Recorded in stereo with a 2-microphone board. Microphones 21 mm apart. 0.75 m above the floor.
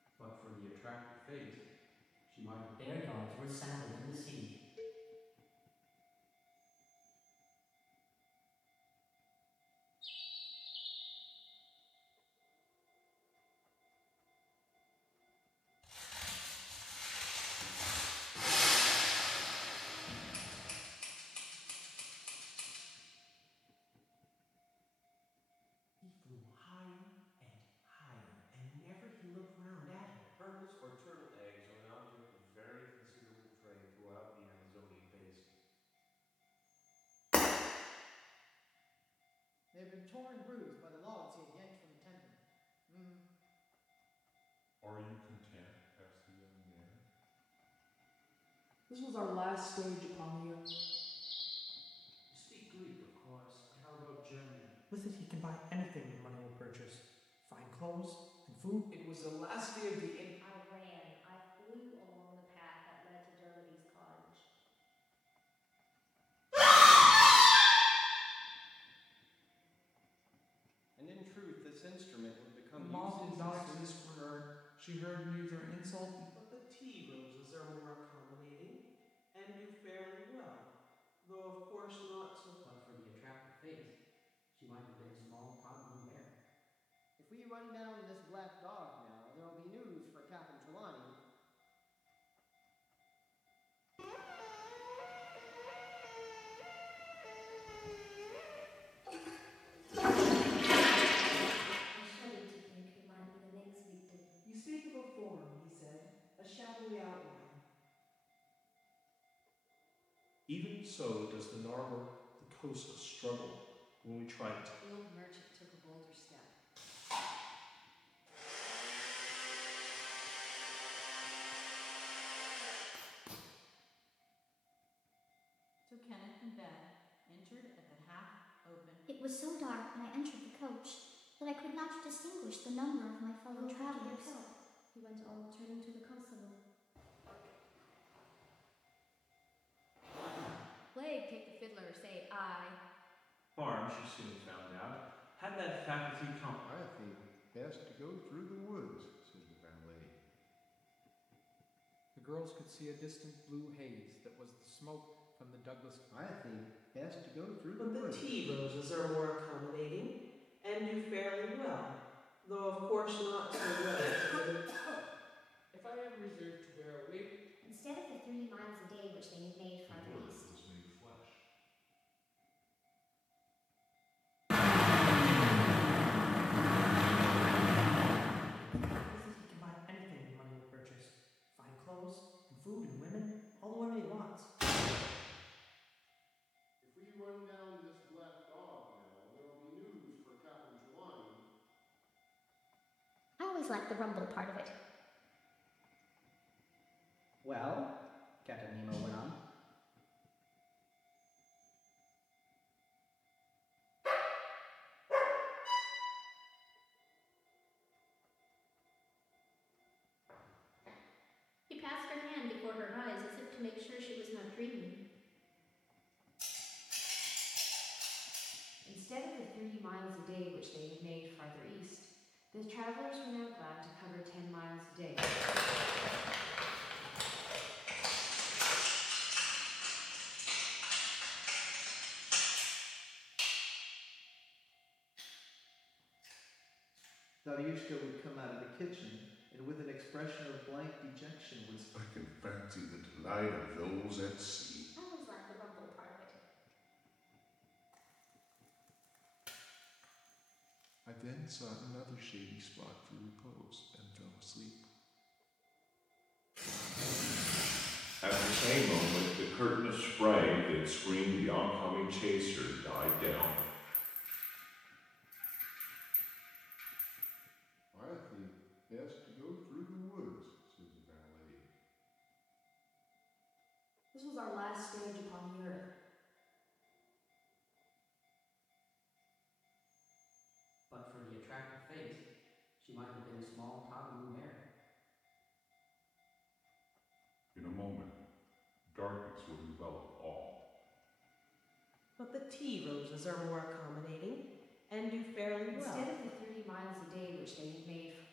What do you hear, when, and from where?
0.2 s a man speaking: 40° left (ahead or behind), 3 m; by 2.7 s 5° left (ahead or behind), 2.5 m
2.8 s a man speaking: 45° left (ahead or behind), 2.5 m
4.8 s a cowbell: 10° right (ahead or behind), 0.7 m
10.0 s a bird: 25° right (ahead or behind), 0.8 m
15.8 s a crack: 40° left (ahead or behind), 2.5 m
18.4 s breathing: 15° left (ahead or behind), 0.6 m
20.3 s scissors: 65° left (ahead or behind), 1.3 m
26.0 s a woman speaking: 35° left (ahead or behind), 1.8 m
30.4 s a man speaking: 65° left (ahead or behind), 1.8 m
37.3 s breaking glass: 70° left (ahead or behind), 0.9 m
39.7 s a man speaking: 20° right (ahead or behind), 1.0 m
44.8 s a man speaking: 20° left (ahead or behind), 1.4 m
48.9 s a woman speaking: 5° right (ahead or behind), 0.7 m
50.6 s a bird: 40° left (ahead or behind), 1.2 m
52.3 s a woman speaking: 45° left (ahead or behind), 2 m
54.9 s a man speaking: 15° right (ahead or behind), 0.7 m
58.9 s a man speaking: 10° left (ahead or behind), 1.3 m
60.4 s a woman speaking: 40° right (ahead or behind), 1.4 m
66.5 s a scream: 20° right (ahead or behind), 2.5 m
71.0 s a man speaking: 30° left (ahead or behind), 0.8 m
72.8 s a woman speaking: 35° left (ahead or behind), 1.0 m
76.3 s a woman speaking: 30° left (ahead or behind), 1.5 m
82.6 s a man speaking: 65° left (ahead or behind), 2.5 m
87.2 s a man speaking: 20° right (ahead or behind), 0.7 m
94.0 s a squeak: 30° left (ahead or behind), 0.5 m
97.7 s a toilet flushing: 5° left (ahead or behind), 0.5 m
101.9 s a woman speaking: centre (ahead or behind), 2.5 m
104.4 s a woman speaking: 55° left (ahead or behind), 2.5 m
110.5 s a man speaking: 10° right (ahead or behind), 1.0 m
114.8 s a woman speaking: 40° left (ahead or behind), 1.0 m
116.8 s chewing: 30° left (ahead or behind), 2 m
118.3 s a blender: 75° left (ahead or behind), 1.7 m
122.9 s writing: 70° right (ahead or behind), 0.6 m
125.9 s a woman speaking: 55° left (ahead or behind), 1.1 m
129.1 s a woman speaking: 35° right (ahead or behind), 0.8 m
133.5 s a woman speaking: 30° left (ahead or behind), 1.1 m
136.9 s a zipper: 55° right (ahead or behind), 1.8 m
140.9 s a woman speaking: 30° right (ahead or behind), 0.6 m
143.6 s a man speaking: 20° right (ahead or behind), 1.4 m
146.6 s a man speaking: 50° left (ahead or behind), 0.7 m
152.2 s a man speaking: 25° right (ahead or behind), 0.5 m
156.1 s a man speaking: 10° right (ahead or behind), 0.6 m
157.8 s a woman speaking: 55° left (ahead or behind), 2 m
163.5 s a cough: 35° left (ahead or behind), 1.0 m
165.7 s a woman speaking: 30° left (ahead or behind), 1.5 m
167.6 s a woman speaking: 10° left (ahead or behind), 1.4 m
169.9 s a man speaking: 65° left (ahead or behind), 2.5 m
174.5 s a drill: 25° right (ahead or behind), 0.7 m
179.1 s a man speaking: 30° left (ahead or behind), 1.1 m
184.6 s a gunshot: 20° right (ahead or behind), 0.6 m
186.8 s a man speaking: 25° right (ahead or behind), 2 m
193.4 s a woman speaking: 30° left (ahead or behind), 0.5 m
197.4 s a man speaking: 55° right (ahead or behind), 0.7 m
198.9 s a snare drum: 35° left (ahead or behind), 1.1 m
204.1 s a dog barking: centre (ahead or behind), 1.0 m
205.7 s a violin: 70° left (ahead or behind), 1.1 m
210.3 s footsteps: 65° left (ahead or behind), 3 m
211.7 s a woman speaking: 5° right (ahead or behind), 1.2 m
216.4 s scissors: 35° right (ahead or behind), 2.5 m
218.8 s a woman speaking: 75° right (ahead or behind), 1.3 m
225.2 s crumpling: 60° left (ahead or behind), 1.0 m
227.9 s keys jangling: 85° left, 3 m
232.6 s a finger snap: 15° left (ahead or behind), 2.5 m
235.2 s chewing: 35° left (ahead or behind), 1.7 m
237.4 s a man speaking: 35° right (ahead or behind), 0.7 m
241.9 s a man speaking: 25° right (ahead or behind), 1.0 m
244.9 s a woman speaking: 45° left (ahead or behind), 1.8 m
247.9 s frying: 70° right (ahead or behind), 0.7 m
251.1 s a man speaking: 10° right (ahead or behind), 0.6 m
256.6 s tearing paper: 70° left (ahead or behind), 2 m
258.2 s a man speaking: 30° right (ahead or behind), 1.5 m
262.9 s a rattle: 25° left (ahead or behind), 2.0 m
267.9 s a man speaking: 10° left (ahead or behind), 0.9 m
274.1 s a woman speaking: 15° right (ahead or behind), 1.9 m
280.9 s a man speaking: 55° left (ahead or behind), 2.5 m
287.6 s a man speaking: 40° left (ahead or behind), 1.5 m
292.2 s a woman speaking: 35° left (ahead or behind), 0.7 m
295.7 s a woman speaking: 5° right (ahead or behind), 1.3 m